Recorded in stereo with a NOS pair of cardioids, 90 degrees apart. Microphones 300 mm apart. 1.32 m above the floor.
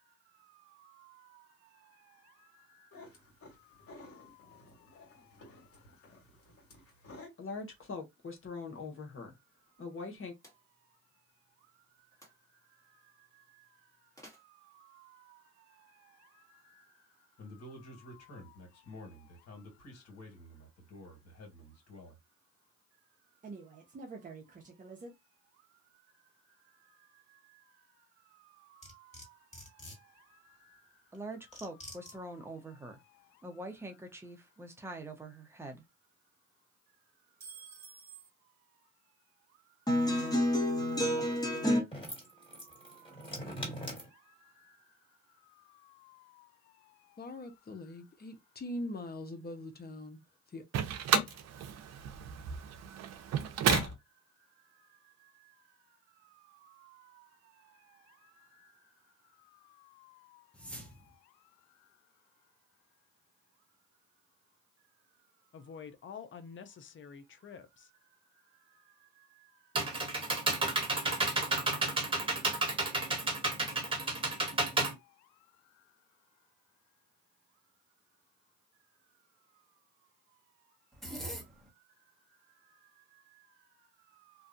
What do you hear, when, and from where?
2.9 s a cat meowing: 55° left, 1.5 m
7.4 s a woman speaking: 45° left, 1.0 m
10.4 s a drawer: 10° left, 1.4 m
17.4 s a man speaking: 60° left, 1.6 m
23.4 s a woman speaking: 30° right, 0.7 m
28.8 s cutlery clinking: 25° left, 1.9 m
31.1 s a woman speaking: 10° right, 0.7 m
37.4 s a clink: 30° right, 1.1 m
39.9 s a guitar: 15° left, 0.9 m
41.9 s dripping: 20° left, 1.8 m
47.2 s a woman speaking: 35° left, 0.7 m
50.7 s a door slam: 60° right, 0.5 m
60.5 s a whoosh: 5° left, 0.7 m
65.5 s a woman speaking: 45° left, 0.5 m
69.8 s typing on a keyboard: 15° right, 1.2 m
80.9 s a zipper: straight ahead, 0.9 m